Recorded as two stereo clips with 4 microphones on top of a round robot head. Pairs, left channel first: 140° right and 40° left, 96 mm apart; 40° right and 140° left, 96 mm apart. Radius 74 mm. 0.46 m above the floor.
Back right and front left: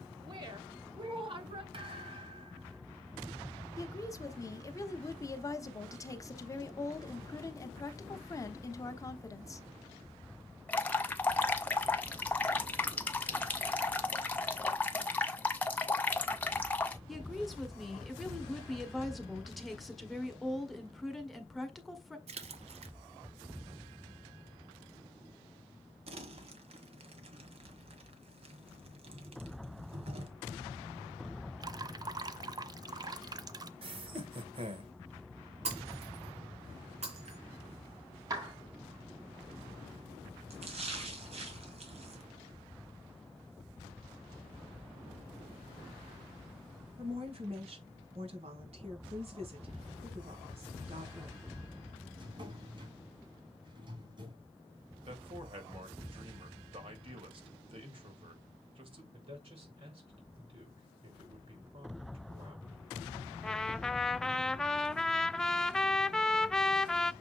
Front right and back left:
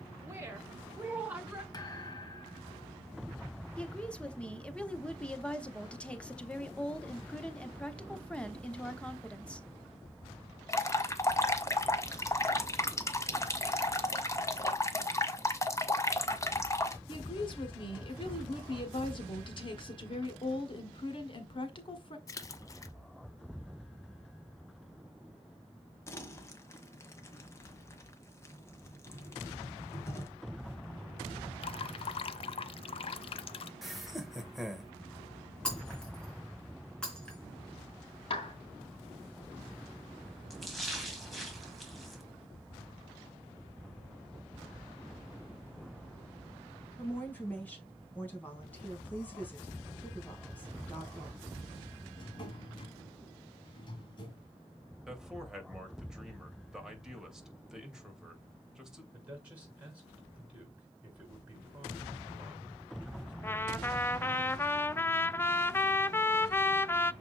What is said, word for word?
Where? Where, He agrees with me. It really would be advisable to take such a very old and prudent and practical friend into our confidence. He agrees with me. It really would be advisable to take such a very old and prudent and practical friend. For more information or to volunteer, please visit Kickerballs dot org. That forehead mark, the dreamer, the idealist, the introvert, just a... The Duchess asked the Duke if it would be possible.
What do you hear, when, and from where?
0.2 s a woman speaking: 80° left, 2.5 m; by 1.6 s 60° left, 2.5 m
1.7 s a thud: 10° left, 1.7 m
3.8 s a woman speaking: 115° right, 1.1 m
10.7 s dripping: 75° right, 1.5 m
17.1 s a woman speaking: 50° right, 1.8 m
22.3 s a splash: 20° left, 0.7 m
26.1 s crumpling: 25° left, 1.5 m
31.6 s dripping: 10° right, 0.5 m
33.8 s laughter: 50° left, 1.7 m
35.6 s breaking glass: 40° left, 3.5 m
38.3 s a clap: 10° right, 3 m
40.5 s a splash: 50° left, 2.5 m
47.0 s a woman speaking: 35° left, 4 m
52.2 s a drawer: straight ahead, 2 m
55.1 s a man speaking: 55° left, 2.5 m
59.1 s a man speaking: 65° left, 5.5 m
63.4 s a trumpet: 60° right, 0.5 m